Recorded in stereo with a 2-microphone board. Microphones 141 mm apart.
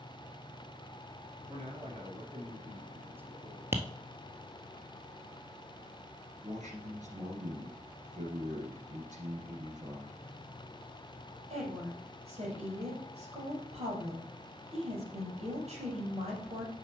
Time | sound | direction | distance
1.5 | a man speaking | 45° right (ahead or behind) | 2.5 m
3.7 | tapping | 20° right (ahead or behind) | 0.8 m
6.4 | a man speaking | 65° right (ahead or behind) | 2.5 m
11.5 | a woman speaking | 55° right (ahead or behind) | 4 m